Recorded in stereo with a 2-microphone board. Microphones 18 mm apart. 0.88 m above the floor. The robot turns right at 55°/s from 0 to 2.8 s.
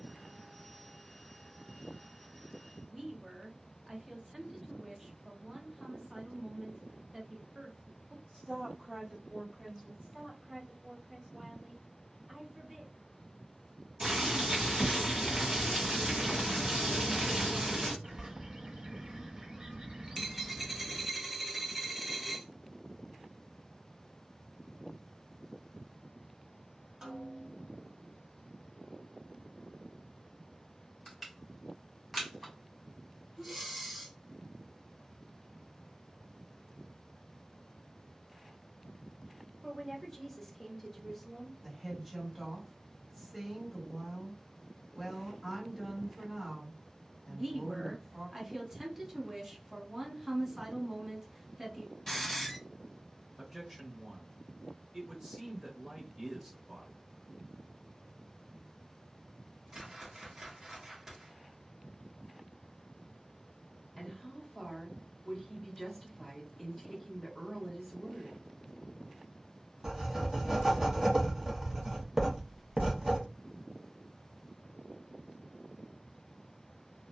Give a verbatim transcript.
We were, I feel tempted to wish for one homicidal moment that the earth would... Stop, cried the poor prince. Stop, cried the poor prince wildly. I forbid. For whenever Jesus came to Jerusalem, the head jumped off, saying the while, well, I'm done for now. And we were, I feel tempted to wish for one homicidal moment that the... Objection one. It would seem that light is a body. And how far would he be justified in taking the Earl at his word?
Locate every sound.
2.8 s a woman speaking: 25° right (ahead or behind), 0.7 m
8.3 s a woman speaking: 30° right (ahead or behind), 1.2 m
10.0 s a woman speaking: 35° right (ahead or behind), 1.2 m
14.0 s boiling: 40° right (ahead or behind), 1.2 m
18.0 s a bird: 45° right (ahead or behind), 0.6 m
20.1 s a dropped coin: 10° right (ahead or behind), 0.7 m
27.0 s a snare drum: 40° right (ahead or behind), 1.5 m
31.1 s crushing: 5° left (ahead or behind), 1.3 m
33.4 s breathing: 15° right (ahead or behind), 1.6 m
39.6 s a woman speaking: 10° left (ahead or behind), 0.6 m
41.6 s a woman speaking: centre (ahead or behind), 1.6 m
47.3 s a woman speaking: 20° right (ahead or behind), 1.0 m
52.1 s a hiss: 15° left (ahead or behind), 1.6 m
53.4 s a man speaking: 10° right (ahead or behind), 0.8 m
59.7 s a whoosh: 30° right (ahead or behind), 1.1 m
64.0 s a woman speaking: 5° left (ahead or behind), 0.9 m
69.8 s writing: 25° right (ahead or behind), 0.8 m